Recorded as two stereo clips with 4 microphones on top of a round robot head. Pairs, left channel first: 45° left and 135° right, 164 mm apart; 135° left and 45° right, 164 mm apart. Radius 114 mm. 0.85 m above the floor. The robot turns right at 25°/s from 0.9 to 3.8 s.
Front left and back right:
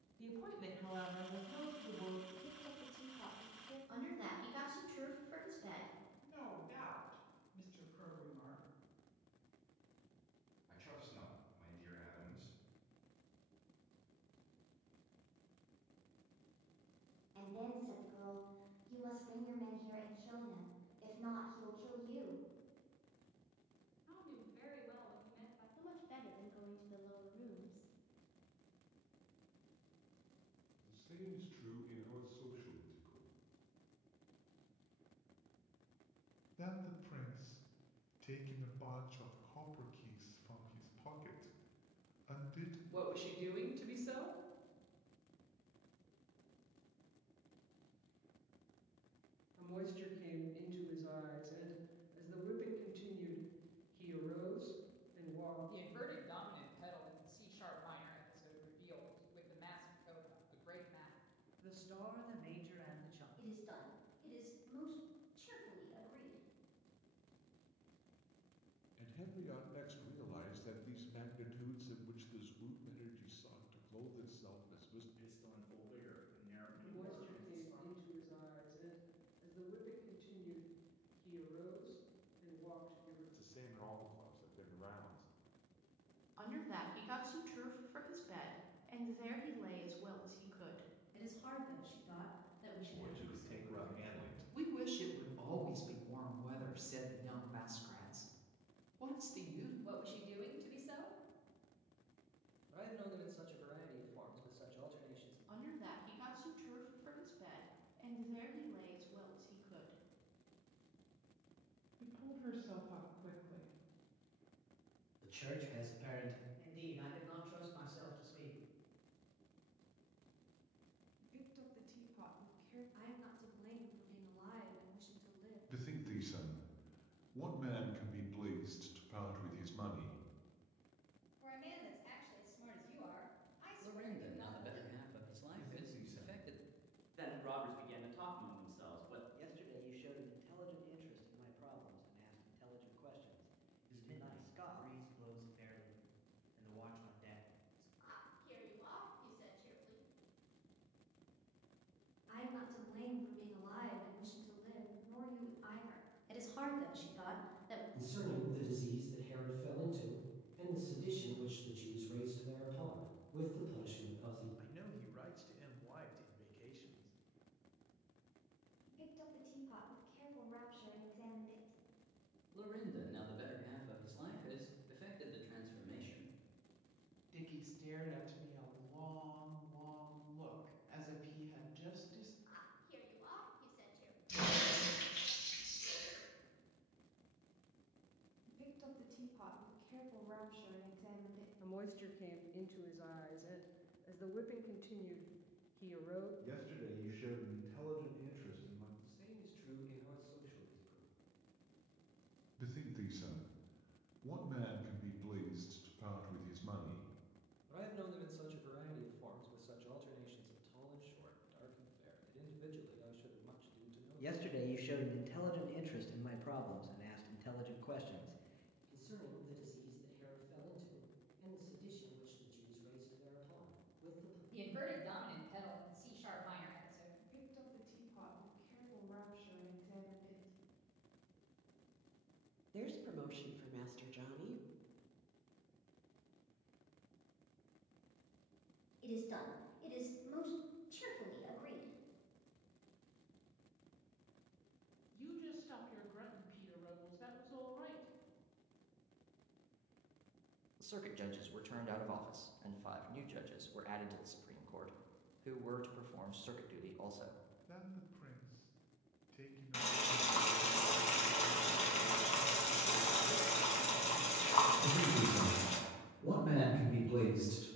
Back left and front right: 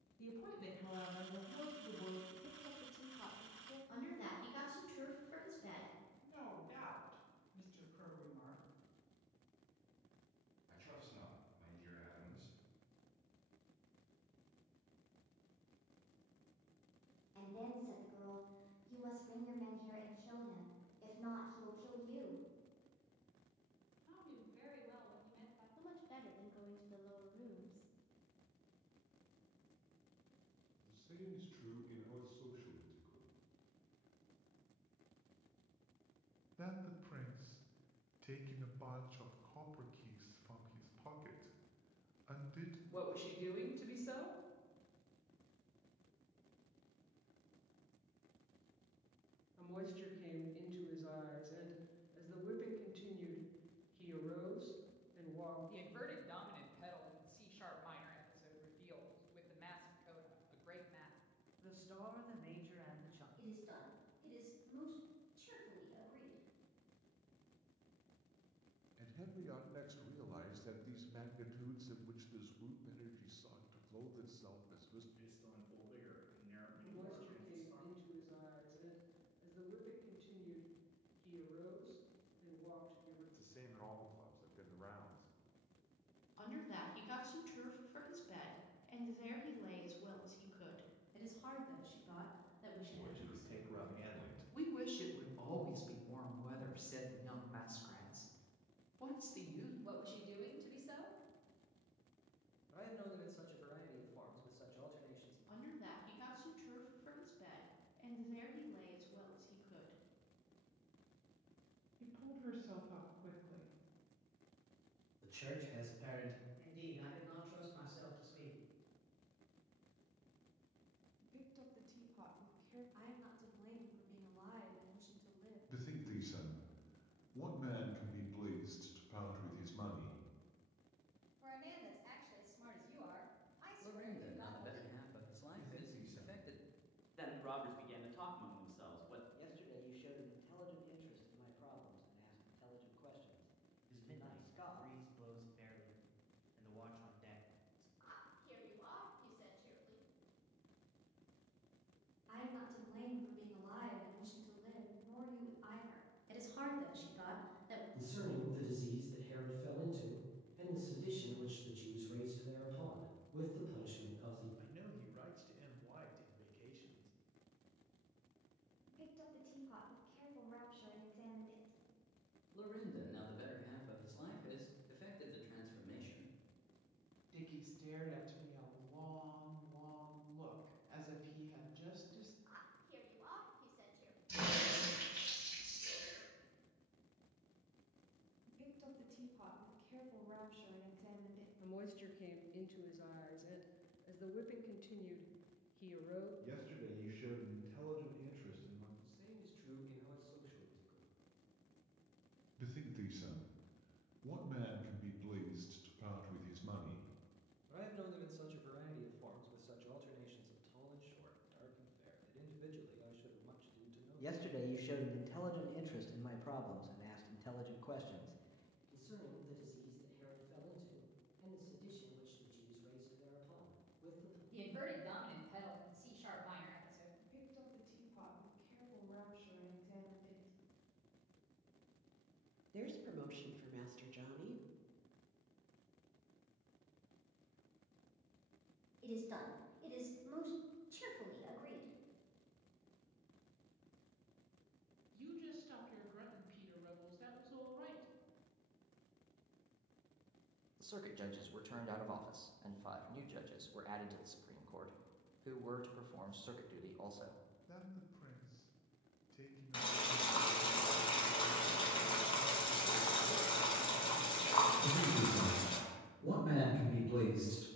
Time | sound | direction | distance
0.2 | a woman speaking | 135° left | 1.5 m
2.3 | a woman speaking | 25° left | 0.9 m
3.9 | a woman speaking | 175° left | 1.0 m
6.2 | a woman speaking | 80° left | 1.8 m
10.7 | a man speaking | 50° right | 1.5 m
17.4 | a woman speaking | 160° right | 1.1 m
24.1 | a woman speaking | 30° left | 2 m
25.8 | a woman speaking | 75° left | 0.6 m
30.8 | a man speaking | 110° right | 2.0 m
36.6 | a man speaking | 30° left | 0.7 m
42.9 | a woman speaking | 150° right | 1.1 m
49.6 | a woman speaking | 130° right | 1.2 m
55.7 | a woman speaking | 60° left | 0.8 m
61.6 | a man speaking | 125° right | 0.7 m
63.4 | a woman speaking | 40° right | 1.5 m
69.0 | a man speaking | 15° left | 0.5 m
75.2 | a man speaking | 10° left | 1.6 m
76.8 | a woman speaking | 5° right | 1.4 m
83.3 | a man speaking | 65° left | 0.6 m
86.4 | a woman speaking | 155° left | 0.9 m
91.1 | a woman speaking | 55° left | 1.3 m
92.9 | a man speaking | 95° right | 1.3 m
94.5 | a woman speaking | 150° right | 1.2 m
99.8 | a woman speaking | 100° right | 1.1 m
102.7 | a man speaking | 165° right | 0.9 m
105.5 | a woman speaking | 175° left | 0.7 m
112.0 | a woman speaking | 80° right | 0.6 m
115.2 | a man speaking | 115° right | 1.6 m
116.6 | a man speaking | 55° right | 1.5 m
121.2 | a woman speaking | 115° right | 0.8 m
122.9 | a woman speaking | 120° right | 1.1 m
125.7 | a man speaking | 140° left | 0.8 m
131.4 | a woman speaking | 15° left | 1.1 m
133.8 | a man speaking | 155° right | 0.7 m
135.6 | a man speaking | 85° right | 1.7 m
137.2 | a man speaking | 140° right | 1.1 m
139.3 | a man speaking | 170° right | 0.8 m
143.9 | a man speaking | 130° right | 1.1 m
148.0 | a woman speaking | 60° left | 1.6 m
152.3 | a woman speaking | 20° left | 1.7 m
156.3 | a woman speaking | 45° right | 1.1 m
157.9 | a man speaking | 85° right | 1.6 m
164.6 | a man speaking | 45° right | 0.6 m
168.9 | a woman speaking | 55° left | 1.1 m
172.5 | a man speaking | 170° right | 1.1 m
177.3 | a woman speaking | 105° right | 1.4 m
182.5 | a woman speaking | 25° left | 0.8 m
184.3 | a crack | 30° left | 1.9 m
188.5 | a woman speaking | 80° right | 1.2 m
191.6 | a woman speaking | 120° left | 0.5 m
196.4 | a man speaking | 65° right | 0.6 m
199.0 | a man speaking | 10° left | 1.1 m
202.6 | a man speaking | 70° right | 0.5 m
207.7 | a man speaking | 85° right | 0.8 m
214.2 | a man speaking | 65° left | 0.5 m
218.9 | a man speaking | 145° right | 2.0 m
224.5 | a woman speaking | 90° right | 0.9 m
227.2 | a woman speaking | 85° left | 1.3 m
232.7 | a woman speaking | 85° right | 0.6 m
239.0 | a woman speaking | 25° left | 1.1 m
245.1 | a woman speaking | 30° right | 0.9 m
250.8 | a man speaking | 105° right | 0.5 m
257.7 | a man speaking | 110° left | 0.6 m
259.7 | boiling | 80° left | 0.7 m
264.8 | a man speaking | 70° right | 1.8 m